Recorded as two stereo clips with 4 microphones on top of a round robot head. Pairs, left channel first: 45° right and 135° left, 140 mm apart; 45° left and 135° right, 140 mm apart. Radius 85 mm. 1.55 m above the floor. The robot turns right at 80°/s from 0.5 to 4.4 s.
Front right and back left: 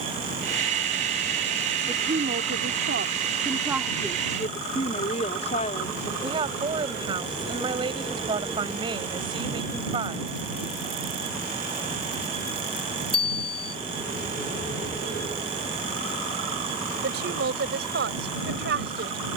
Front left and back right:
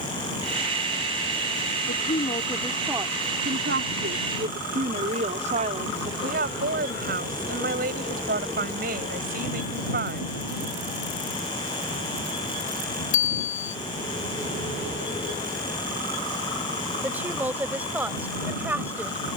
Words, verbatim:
The teamwork of this thought contrasted with the funereal silence. We have four in the house, and my lady has brought a fine maid. I see you making five. The tumult of his thoughts contrasted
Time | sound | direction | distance
1.9 | a woman speaking | 65° left | ?
6.2 | a woman speaking | 165° right | ?
13.1 | a bicycle bell | 10° left | ?
17.0 | a woman speaking | 145° left | ?